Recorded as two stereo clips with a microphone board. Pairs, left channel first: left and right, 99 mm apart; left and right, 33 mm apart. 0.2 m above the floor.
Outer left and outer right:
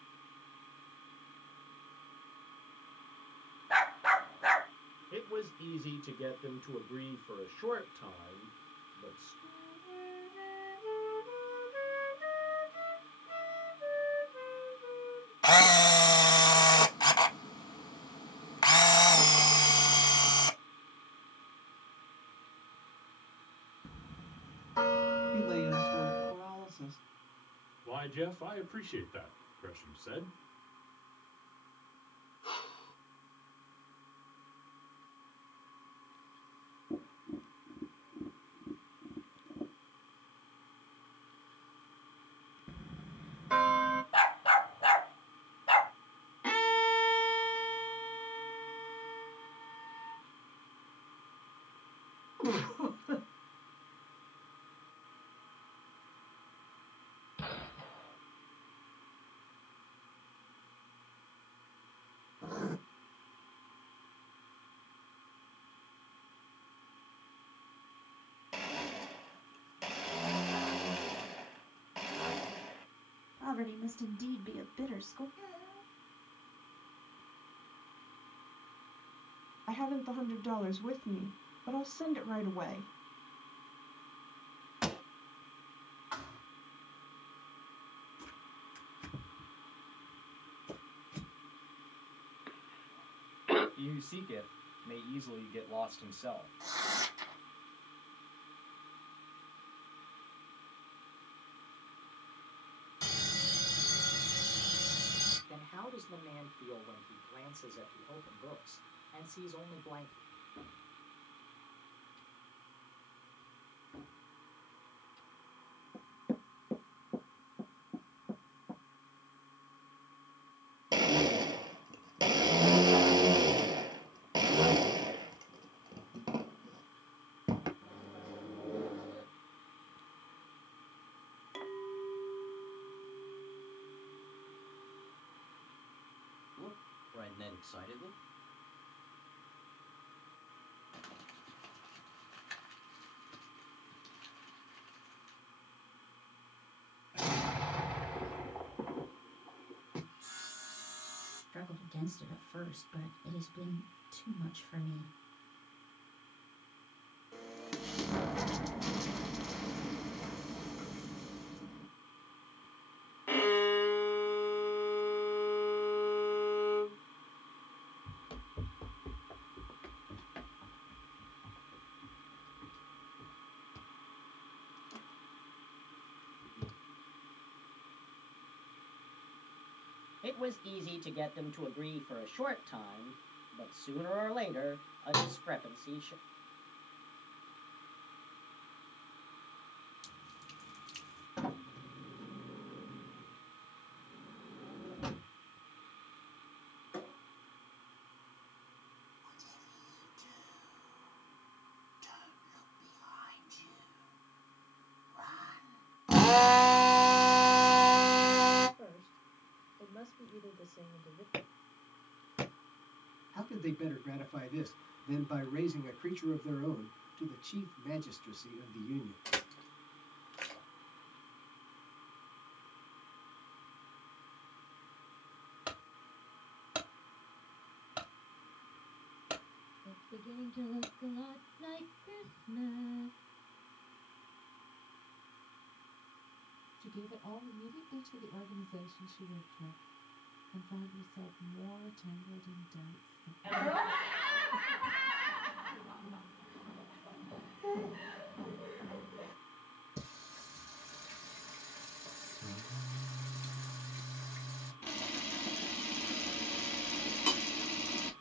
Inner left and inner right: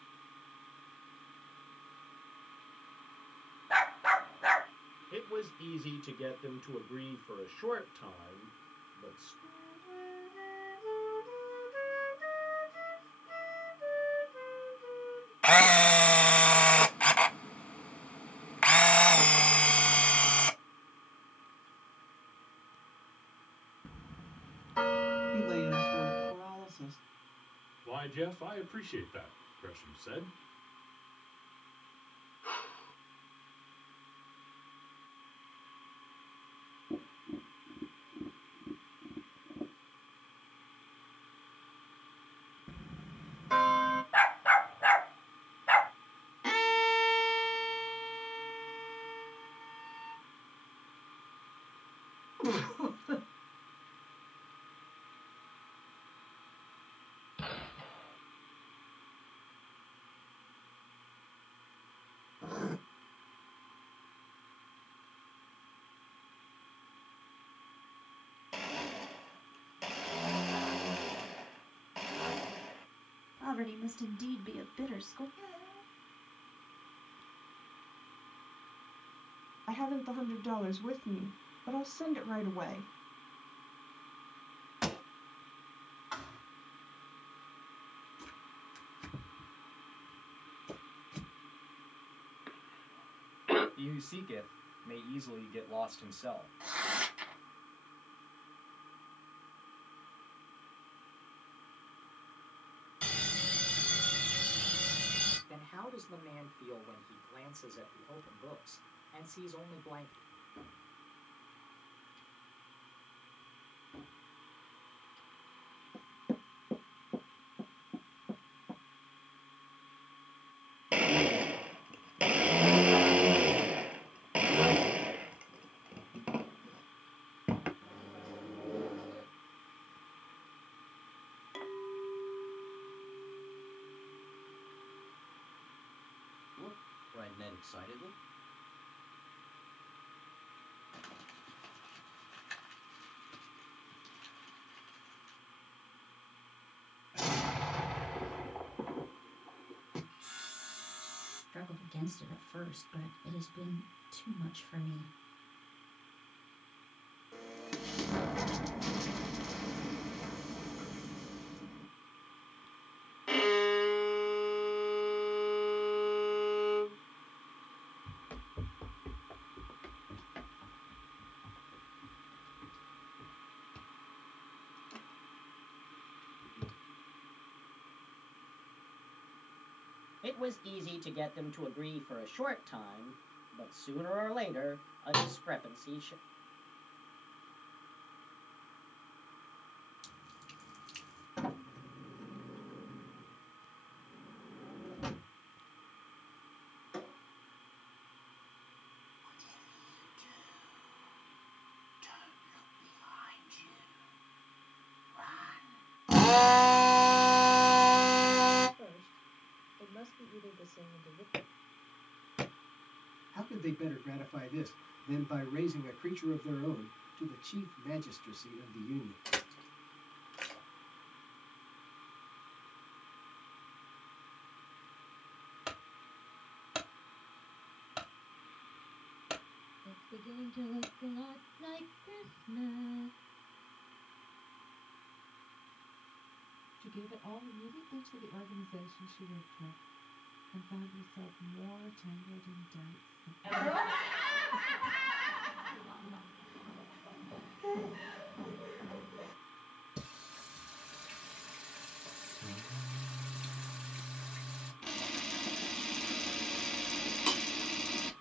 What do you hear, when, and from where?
3.7 s a dog barking: 5° right (ahead or behind), 0.6 m
5.1 s a man speaking: 20° right (ahead or behind), 2.0 m
9.4 s a flute: 20° right (ahead or behind), 2 m
15.4 s a camera shutter: 45° left (ahead or behind), 0.5 m
23.9 s a bell: 35° left (ahead or behind), 0.6 m
25.3 s a woman speaking: 10° right (ahead or behind), 2 m
27.9 s a man speaking: 10° right (ahead or behind), 3.5 m
32.4 s breathing: 60° left (ahead or behind), 0.7 m
36.9 s tapping: 25° left (ahead or behind), 1.0 m
42.7 s a bell: 10° right (ahead or behind), 0.5 m
44.1 s a dog barking: 65° left (ahead or behind), 1.0 m
46.4 s a violin: 15° left (ahead or behind), 0.8 m
52.4 s a giggle: 15° right (ahead or behind), 2.0 m
57.4 s a gunshot: 25° left (ahead or behind), 1.7 m
62.4 s writing: 20° right (ahead or behind), 2.5 m
68.5 s a blender: 5° right (ahead or behind), 1.1 m
73.4 s a woman speaking: 25° right (ahead or behind), 1.6 m
75.4 s a child speaking: 10° left (ahead or behind), 4 m
79.7 s a woman speaking: 5° left (ahead or behind), 1.4 m
84.8 s a pop: 5° right (ahead or behind), 0.5 m
86.1 s a thud: 10° right (ahead or behind), 3.5 m
88.2 s tearing paper: 15° right (ahead or behind), 3 m
92.5 s a cough: centre (ahead or behind), 1.1 m
93.8 s a man speaking: 15° right (ahead or behind), 1.6 m
96.6 s tearing paper: 40° right (ahead or behind), 1.1 m
103.0 s a bell: 35° left (ahead or behind), 1.5 m
105.5 s a man speaking: 10° left (ahead or behind), 2 m
110.3 s a cupboard door: 10° right (ahead or behind), 2 m
115.9 s knocking: 15° left (ahead or behind), 3 m
120.9 s a blender: 45° right (ahead or behind), 0.6 m
127.8 s a microwave: 15° right (ahead or behind), 2.5 m
131.6 s a clink: centre (ahead or behind), 0.9 m
136.6 s a man speaking: 5° left (ahead or behind), 2.5 m
140.9 s crumpling: centre (ahead or behind), 2 m
147.1 s an explosion: 15° right (ahead or behind), 2.0 m
150.1 s sawing: 25° right (ahead or behind), 1.8 m
151.5 s a woman speaking: 5° left (ahead or behind), 3.5 m
157.3 s an explosion: centre (ahead or behind), 1.3 m
163.3 s a violin: 20° left (ahead or behind), 0.6 m
168.1 s running footsteps: 65° left (ahead or behind), 1.0 m; by 173.4 s 20° right (ahead or behind), 2.5 m
173.8 s chewing: 30° left (ahead or behind), 1.1 m
180.2 s a man speaking: 10° right (ahead or behind), 1.5 m
185.1 s a snare drum: 30° left (ahead or behind), 1.4 m
190.0 s dripping: 5° left (ahead or behind), 2.5 m
191.4 s a sliding door: 5° right (ahead or behind), 1.7 m
196.9 s a thud: 15° left (ahead or behind), 3 m
199.2 s whispering: 35° right (ahead or behind), 1.2 m
206.1 s a drill: 5° right (ahead or behind), 1.4 m
208.8 s a woman speaking: centre (ahead or behind), 3.5 m
211.3 s a clap: 20° right (ahead or behind), 1.6 m
213.3 s a man speaking: centre (ahead or behind), 1.9 m
219.2 s crushing: 10° left (ahead or behind), 2.5 m
225.7 s a clunk: 15° right (ahead or behind), 2.5 m
229.8 s singing: 10° left (ahead or behind), 4 m
236.8 s a woman speaking: 35° left (ahead or behind), 1.4 m
243.4 s laughter: 15° right (ahead or behind), 1.1 m
250.0 s singing: 25° right (ahead or behind), 1.9 m
254.8 s a camera shutter: 20° left (ahead or behind), 2.5 m